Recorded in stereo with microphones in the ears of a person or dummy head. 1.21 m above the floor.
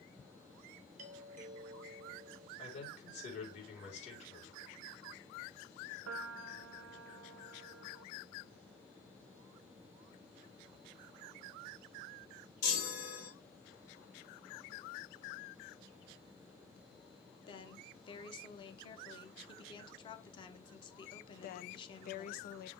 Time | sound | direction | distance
1.0 | a doorbell | 40° right (ahead or behind) | 1.4 m
2.6 | a man speaking | 35° left (ahead or behind) | 3.5 m
6.1 | a piano | 80° right | 0.5 m
12.6 | a chime | 60° left (ahead or behind) | 1.7 m
17.5 | a woman speaking | 25° left (ahead or behind) | 1.0 m
21.4 | a woman speaking | 45° left (ahead or behind) | 0.5 m